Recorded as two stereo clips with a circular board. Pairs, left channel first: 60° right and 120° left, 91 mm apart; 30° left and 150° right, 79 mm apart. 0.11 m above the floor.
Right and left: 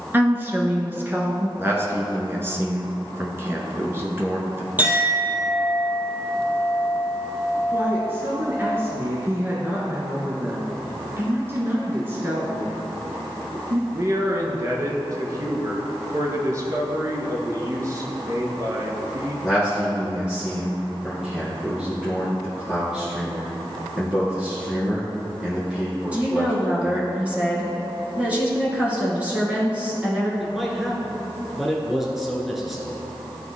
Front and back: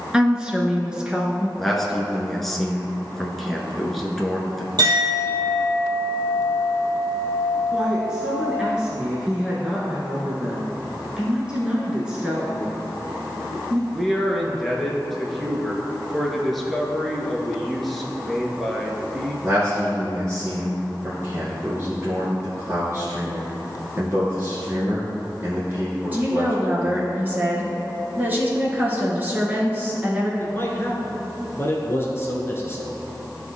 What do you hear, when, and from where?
0.1 s a woman speaking: 145° left, 1.2 m
1.6 s a man speaking: 115° left, 1.1 m
4.8 s a clink: 170° right, 2 m
7.7 s a woman speaking: 145° left, 1.2 m
13.9 s a man speaking: 115° left, 1.3 m
19.4 s a man speaking: 170° right, 1.8 m
26.1 s a woman speaking: 175° left, 1.8 m
30.4 s a man speaking: 35° left, 1.3 m